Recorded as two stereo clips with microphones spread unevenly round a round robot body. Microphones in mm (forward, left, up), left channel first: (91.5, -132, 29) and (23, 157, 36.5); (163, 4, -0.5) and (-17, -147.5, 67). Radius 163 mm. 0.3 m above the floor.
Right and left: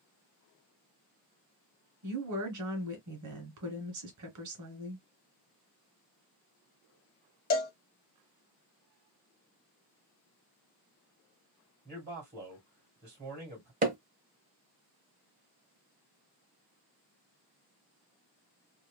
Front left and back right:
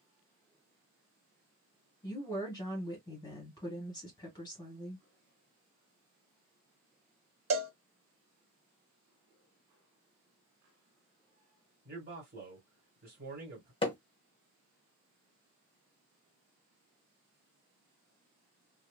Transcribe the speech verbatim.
You were John Whitney, then, put in Missus Pepper slyly. Near Buffalo, this morning a...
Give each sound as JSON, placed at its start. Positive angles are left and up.
{"t": 2.0, "sound": "a woman speaking", "azimuth_deg": 100, "distance_m": 1.6}
{"t": 7.5, "sound": "a cowbell", "azimuth_deg": -120, "distance_m": 0.8}
{"t": 11.8, "sound": "a man speaking", "azimuth_deg": 160, "distance_m": 2.0}
{"t": 13.8, "sound": "hammering", "azimuth_deg": 55, "distance_m": 1.0}